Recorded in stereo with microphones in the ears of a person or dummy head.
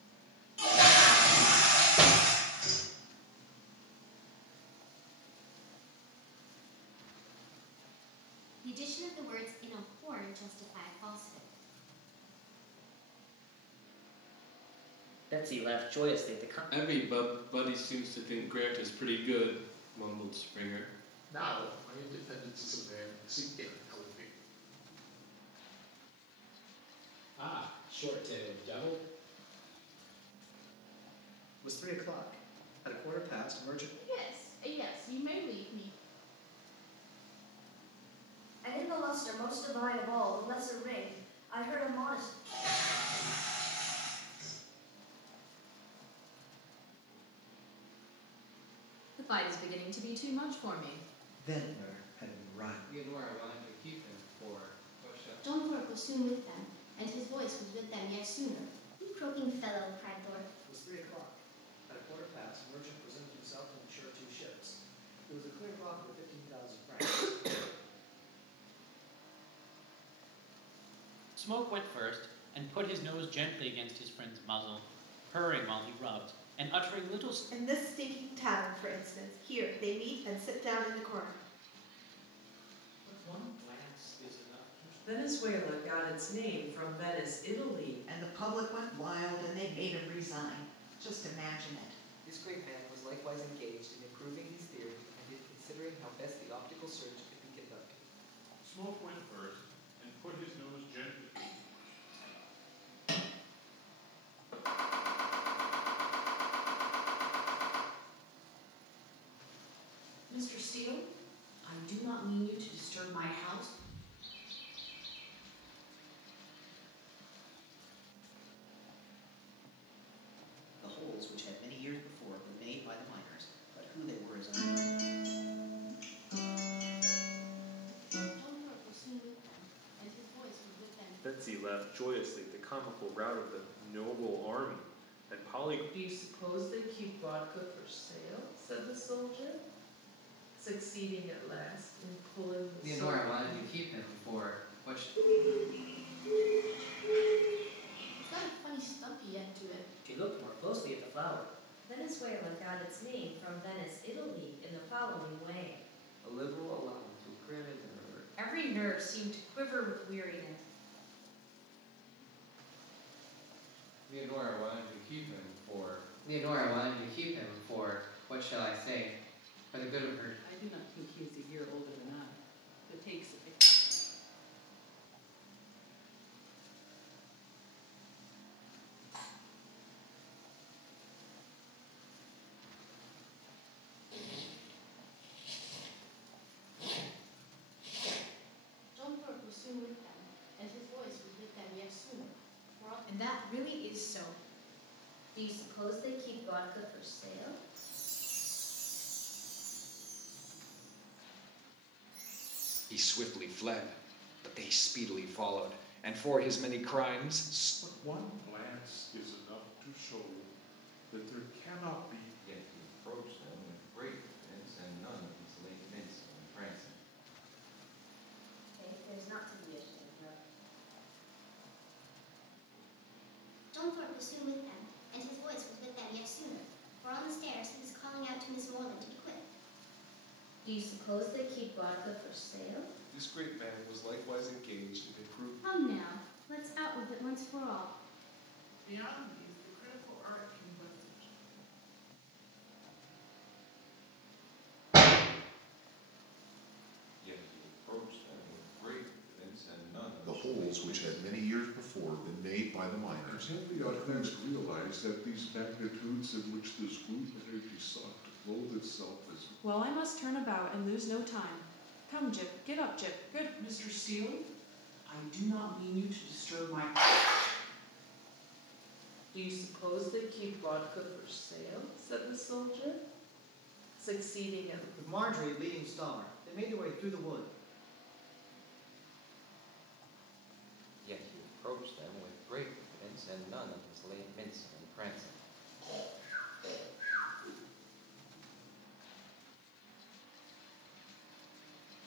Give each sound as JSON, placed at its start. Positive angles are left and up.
{"t": 0.6, "sound": "a toilet flushing", "side_deg": 35, "distance_m": 1.1}
{"t": 2.0, "sound": "a door slam", "side_deg": -15, "distance_m": 0.7}
{"t": 8.6, "sound": "a woman speaking", "side_deg": -30, "distance_m": 1.0}
{"t": 15.3, "sound": "a man speaking", "side_deg": -40, "distance_m": 0.6}
{"t": 16.7, "sound": "a man speaking", "side_deg": 50, "distance_m": 1.0}
{"t": 21.3, "sound": "a man speaking", "side_deg": 5, "distance_m": 0.7}
{"t": 27.4, "sound": "a man speaking", "side_deg": 35, "distance_m": 1.9}
{"t": 31.6, "sound": "a man speaking", "side_deg": 70, "distance_m": 0.9}
{"t": 34.0, "sound": "a woman speaking", "side_deg": 80, "distance_m": 0.5}
{"t": 38.6, "sound": "a woman speaking", "side_deg": 10, "distance_m": 1.8}
{"t": 42.5, "sound": "a toilet flushing", "side_deg": 10, "distance_m": 1.8}
{"t": 49.2, "sound": "a woman speaking", "side_deg": 65, "distance_m": 0.9}
{"t": 51.4, "sound": "a man speaking", "side_deg": 15, "distance_m": 0.7}
{"t": 52.9, "sound": "a man speaking", "side_deg": -5, "distance_m": 1.6}
{"t": 55.4, "sound": "a woman speaking", "side_deg": 40, "distance_m": 1.6}
{"t": 59.0, "sound": "a woman speaking", "side_deg": 65, "distance_m": 1.2}
{"t": 60.7, "sound": "a man speaking", "side_deg": 25, "distance_m": 1.2}
{"t": 67.0, "sound": "a cough", "side_deg": -50, "distance_m": 0.6}
{"t": 71.4, "sound": "a man speaking", "side_deg": -45, "distance_m": 0.6}
{"t": 77.5, "sound": "a woman speaking", "side_deg": -25, "distance_m": 1.0}
{"t": 83.0, "sound": "a man speaking", "side_deg": 55, "distance_m": 2.5}
{"t": 85.1, "sound": "a woman speaking", "side_deg": 75, "distance_m": 2.0}
{"t": 88.1, "sound": "a woman speaking", "side_deg": -10, "distance_m": 1.5}
{"t": 92.2, "sound": "a man speaking", "side_deg": -20, "distance_m": 1.2}
{"t": 98.6, "sound": "a man speaking", "side_deg": 10, "distance_m": 1.1}
{"t": 101.3, "sound": "a clink", "side_deg": 45, "distance_m": 0.9}
{"t": 104.7, "sound": "chopping", "side_deg": 75, "distance_m": 2.0}
{"t": 110.3, "sound": "a woman speaking", "side_deg": 35, "distance_m": 2.0}
{"t": 113.8, "sound": "a bird", "side_deg": 65, "distance_m": 2.0}
{"t": 120.8, "sound": "a man speaking", "side_deg": 35, "distance_m": 0.9}
{"t": 124.5, "sound": "a guitar", "side_deg": 80, "distance_m": 1.8}
{"t": 128.4, "sound": "a woman speaking", "side_deg": 30, "distance_m": 1.2}
{"t": 131.2, "sound": "a man speaking", "side_deg": -5, "distance_m": 0.5}
{"t": 135.9, "sound": "a woman speaking", "side_deg": 5, "distance_m": 1.8}
{"t": 142.8, "sound": "a man speaking", "side_deg": 70, "distance_m": 1.6}
{"t": 145.2, "sound": "a bird", "side_deg": 65, "distance_m": 1.8}
{"t": 148.2, "sound": "a woman speaking", "side_deg": 30, "distance_m": 1.2}
{"t": 150.1, "sound": "a man speaking", "side_deg": 70, "distance_m": 1.7}
{"t": 151.9, "sound": "a woman speaking", "side_deg": 55, "distance_m": 2.0}
{"t": 156.2, "sound": "a man speaking", "side_deg": -5, "distance_m": 1.1}
{"t": 158.4, "sound": "a woman speaking", "side_deg": 10, "distance_m": 1.2}
{"t": 164.1, "sound": "a man speaking", "side_deg": -25, "distance_m": 0.7}
{"t": 166.2, "sound": "a man speaking", "side_deg": 30, "distance_m": 1.2}
{"t": 170.4, "sound": "a woman speaking", "side_deg": 50, "distance_m": 0.7}
{"t": 173.6, "sound": "breaking glass", "side_deg": 55, "distance_m": 2.0}
{"t": 179.1, "sound": "cutlery clinking", "side_deg": 25, "distance_m": 1.2}
{"t": 184.1, "sound": "a zipper", "side_deg": 30, "distance_m": 0.8}
{"t": 188.9, "sound": "a woman speaking", "side_deg": -10, "distance_m": 2.0}
{"t": 193.1, "sound": "a woman speaking", "side_deg": 60, "distance_m": 1.1}
{"t": 195.3, "sound": "a woman speaking", "side_deg": 80, "distance_m": 2.5}
{"t": 197.8, "sound": "a chime", "side_deg": -25, "distance_m": 0.6}
{"t": 202.9, "sound": "a man speaking", "side_deg": -5, "distance_m": 0.5}
{"t": 207.8, "sound": "a man speaking", "side_deg": 30, "distance_m": 0.7}
{"t": 212.4, "sound": "a man speaking", "side_deg": 15, "distance_m": 1.4}
{"t": 218.8, "sound": "a woman speaking", "side_deg": 50, "distance_m": 1.5}
{"t": 223.7, "sound": "a woman speaking", "side_deg": 75, "distance_m": 1.6}
{"t": 230.7, "sound": "a woman speaking", "side_deg": 85, "distance_m": 2.5}
{"t": 233.1, "sound": "a man speaking", "side_deg": 30, "distance_m": 0.8}
{"t": 235.6, "sound": "a woman speaking", "side_deg": 55, "distance_m": 0.5}
{"t": 238.8, "sound": "a woman speaking", "side_deg": 80, "distance_m": 1.5}
{"t": 244.9, "sound": "a door slam", "side_deg": -25, "distance_m": 0.8}
{"t": 247.2, "sound": "a man speaking", "side_deg": 40, "distance_m": 1.1}
{"t": 250.2, "sound": "a man speaking", "side_deg": -45, "distance_m": 0.6}
{"t": 253.3, "sound": "a man speaking", "side_deg": 45, "distance_m": 0.6}
{"t": 259.6, "sound": "a woman speaking", "side_deg": 45, "distance_m": 0.5}
{"t": 263.6, "sound": "a woman speaking", "side_deg": -5, "distance_m": 2.0}
{"t": 266.9, "sound": "a splash", "side_deg": 15, "distance_m": 1.5}
{"t": 269.3, "sound": "a woman speaking", "side_deg": 30, "distance_m": 1.0}
{"t": 275.0, "sound": "a man speaking", "side_deg": 0, "distance_m": 1.3}
{"t": 281.0, "sound": "a man speaking", "side_deg": -25, "distance_m": 0.7}
{"t": 285.8, "sound": "snoring", "side_deg": 45, "distance_m": 2.0}
{"t": 287.4, "sound": "a whoosh", "side_deg": 85, "distance_m": 2.5}